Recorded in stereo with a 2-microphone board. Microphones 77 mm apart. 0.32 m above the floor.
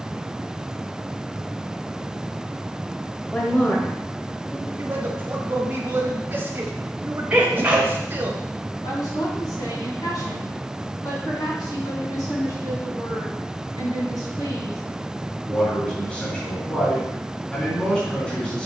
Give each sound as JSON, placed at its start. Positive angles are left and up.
{"t": 3.3, "sound": "a woman speaking", "side_deg": 20, "distance_m": 1.0}
{"t": 4.7, "sound": "a man speaking", "side_deg": -30, "distance_m": 1.6}
{"t": 7.3, "sound": "a sneeze", "side_deg": -20, "distance_m": 1.3}
{"t": 8.8, "sound": "a woman speaking", "side_deg": 60, "distance_m": 3.0}
{"t": 15.4, "sound": "a man speaking", "side_deg": 15, "distance_m": 3.5}